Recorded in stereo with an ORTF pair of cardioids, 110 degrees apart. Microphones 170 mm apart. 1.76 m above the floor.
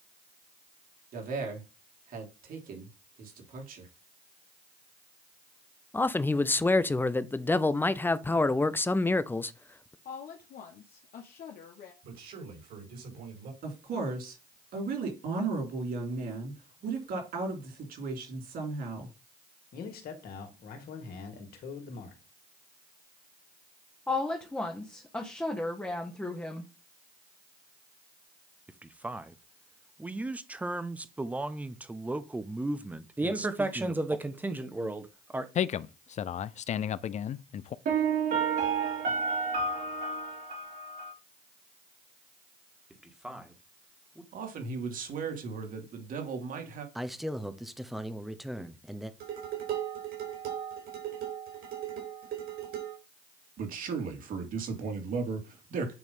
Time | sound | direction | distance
1.1 | a man speaking | 55° right | 3 m
5.9 | a man speaking | 10° left | 0.6 m
10.1 | a woman speaking | 60° left | 1.3 m
12.0 | a man speaking | 65° right | 4.5 m
13.6 | a woman speaking | 60° right | 4 m
19.7 | a man speaking | 65° left | 2.5 m
24.1 | a woman speaking | 10° left | 1.4 m
28.7 | a man speaking | 10° right | 0.9 m
33.2 | a man speaking | 10° right | 1.3 m
35.5 | a man speaking | 45° left | 0.5 m
37.9 | a piano | 55° right | 3 m
42.9 | a man speaking | 5° right | 1.9 m
44.3 | a man speaking | 55° right | 2.5 m
47.0 | a man speaking | straight ahead | 1.0 m
49.2 | dishes clattering | 65° right | 5.5 m
53.6 | a man speaking | 55° right | 2.5 m